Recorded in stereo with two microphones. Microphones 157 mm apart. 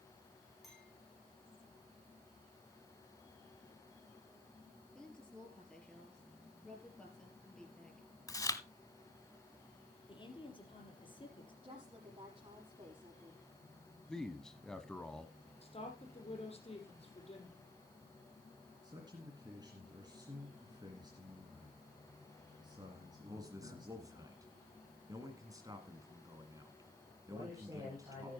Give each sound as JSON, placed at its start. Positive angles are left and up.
{"t": 0.6, "sound": "a clink", "side_deg": 0, "distance_m": 7.5}
{"t": 5.0, "sound": "a woman speaking", "side_deg": 5, "distance_m": 4.0}
{"t": 8.3, "sound": "chewing", "side_deg": 20, "distance_m": 0.8}
{"t": 10.1, "sound": "a woman speaking", "side_deg": 30, "distance_m": 4.5}
{"t": 11.6, "sound": "a woman speaking", "side_deg": -30, "distance_m": 6.0}
{"t": 14.1, "sound": "a man speaking", "side_deg": 5, "distance_m": 1.1}
{"t": 15.6, "sound": "a woman speaking", "side_deg": 40, "distance_m": 5.5}
{"t": 18.8, "sound": "a man speaking", "side_deg": -25, "distance_m": 2.5}
{"t": 23.3, "sound": "a man speaking", "side_deg": -20, "distance_m": 2.0}
{"t": 27.3, "sound": "a man speaking", "side_deg": -20, "distance_m": 9.0}